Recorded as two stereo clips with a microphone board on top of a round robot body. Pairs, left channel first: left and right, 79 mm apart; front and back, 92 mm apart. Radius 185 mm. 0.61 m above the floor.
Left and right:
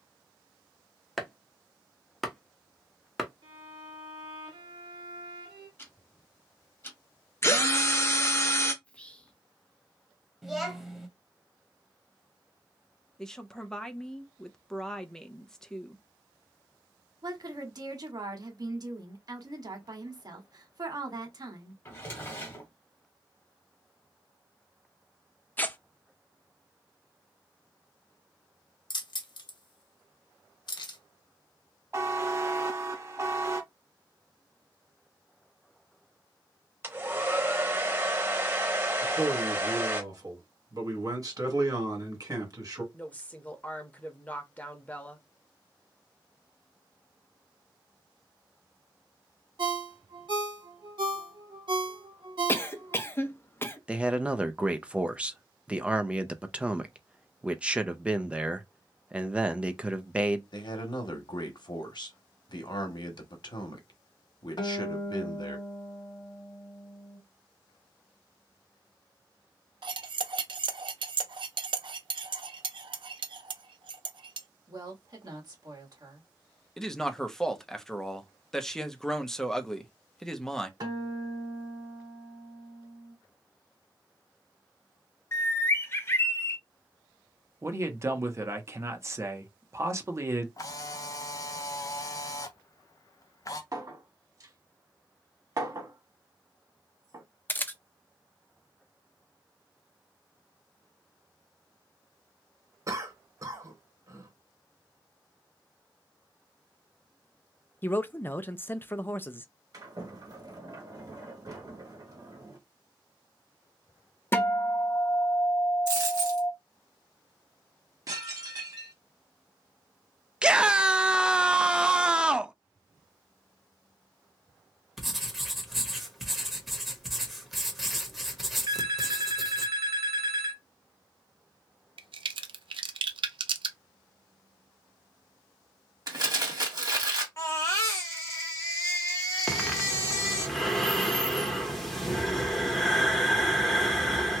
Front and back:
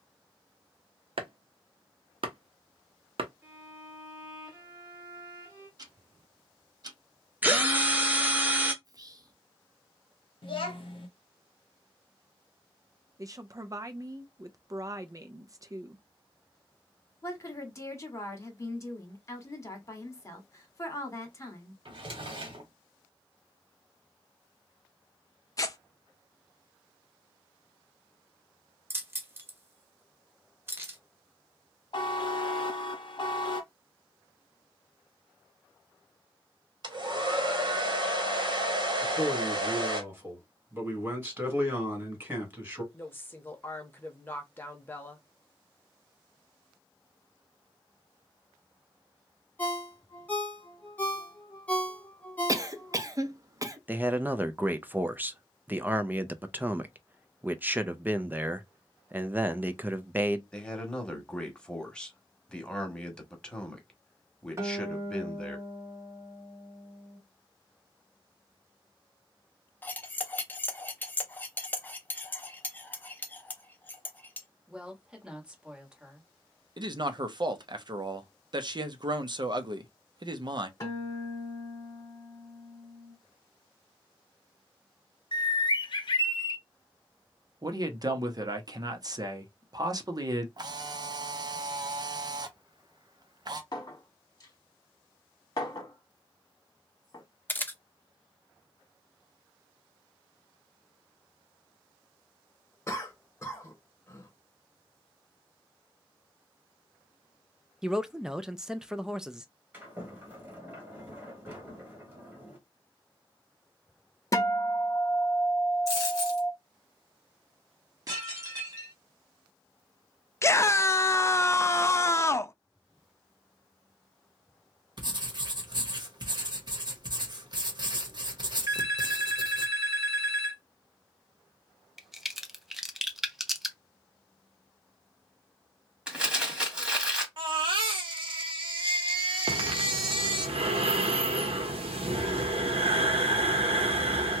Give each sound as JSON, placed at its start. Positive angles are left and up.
{"t": 1.2, "sound": "chopping", "azimuth_deg": 180, "distance_m": 0.8}
{"t": 3.4, "sound": "a violin", "azimuth_deg": -110, "distance_m": 1.4}
{"t": 5.8, "sound": "ticking", "azimuth_deg": 145, "distance_m": 1.5}
{"t": 7.4, "sound": "a drill", "azimuth_deg": 120, "distance_m": 1.0}
{"t": 8.8, "sound": "whispering", "azimuth_deg": 160, "distance_m": 0.9}
{"t": 10.4, "sound": "a child speaking", "azimuth_deg": -5, "distance_m": 0.9}
{"t": 13.2, "sound": "a woman speaking", "azimuth_deg": 170, "distance_m": 0.6}
{"t": 17.2, "sound": "a woman speaking", "azimuth_deg": -55, "distance_m": 1.5}
{"t": 21.9, "sound": "a drawer", "azimuth_deg": 150, "distance_m": 1.2}
{"t": 25.6, "sound": "tearing paper", "azimuth_deg": 30, "distance_m": 0.7}
{"t": 28.9, "sound": "keys jangling", "azimuth_deg": 115, "distance_m": 1.0}
{"t": 31.9, "sound": "a buzzer", "azimuth_deg": -35, "distance_m": 0.7}
{"t": 36.8, "sound": "a hair dryer", "azimuth_deg": -150, "distance_m": 1.3}
{"t": 39.0, "sound": "a man speaking", "azimuth_deg": -115, "distance_m": 2.0}
{"t": 42.9, "sound": "a woman speaking", "azimuth_deg": 40, "distance_m": 1.3}
{"t": 49.6, "sound": "a ringtone", "azimuth_deg": -75, "distance_m": 1.1}
{"t": 52.5, "sound": "a cough", "azimuth_deg": 140, "distance_m": 0.9}
{"t": 53.9, "sound": "a man speaking", "azimuth_deg": -145, "distance_m": 0.7}
{"t": 60.5, "sound": "a man speaking", "azimuth_deg": 80, "distance_m": 1.2}
{"t": 64.6, "sound": "a guitar", "azimuth_deg": 120, "distance_m": 0.9}
{"t": 69.8, "sound": "cutlery clinking", "azimuth_deg": -70, "distance_m": 0.6}
{"t": 74.7, "sound": "a woman speaking", "azimuth_deg": -100, "distance_m": 1.6}
{"t": 76.8, "sound": "a man speaking", "azimuth_deg": 175, "distance_m": 0.8}
{"t": 80.8, "sound": "a guitar", "azimuth_deg": -55, "distance_m": 1.4}
{"t": 85.3, "sound": "a bird", "azimuth_deg": 30, "distance_m": 0.7}
{"t": 87.6, "sound": "a man speaking", "azimuth_deg": -140, "distance_m": 0.9}
{"t": 90.6, "sound": "a camera shutter", "azimuth_deg": 140, "distance_m": 0.5}
{"t": 93.7, "sound": "a clink", "azimuth_deg": -45, "distance_m": 1.2}
{"t": 97.5, "sound": "a camera shutter", "azimuth_deg": 45, "distance_m": 0.8}
{"t": 102.9, "sound": "a cough", "azimuth_deg": -55, "distance_m": 1.8}
{"t": 107.8, "sound": "a man speaking", "azimuth_deg": 105, "distance_m": 0.5}
{"t": 109.7, "sound": "a sliding door", "azimuth_deg": -115, "distance_m": 1.9}
{"t": 114.3, "sound": "a guitar", "azimuth_deg": 35, "distance_m": 1.0}
{"t": 115.9, "sound": "a dropped coin", "azimuth_deg": -50, "distance_m": 1.1}
{"t": 118.1, "sound": "dishes clattering", "azimuth_deg": -130, "distance_m": 1.5}
{"t": 120.4, "sound": "a scream", "azimuth_deg": -20, "distance_m": 0.5}
{"t": 125.0, "sound": "writing", "azimuth_deg": 180, "distance_m": 1.3}
{"t": 128.7, "sound": "a phone ringing", "azimuth_deg": -125, "distance_m": 1.0}
{"t": 132.0, "sound": "a crack", "azimuth_deg": -95, "distance_m": 0.5}
{"t": 136.1, "sound": "crumpling", "azimuth_deg": -105, "distance_m": 1.9}
{"t": 137.4, "sound": "a baby crying", "azimuth_deg": 150, "distance_m": 0.9}
{"t": 139.5, "sound": "breathing", "azimuth_deg": 175, "distance_m": 0.9}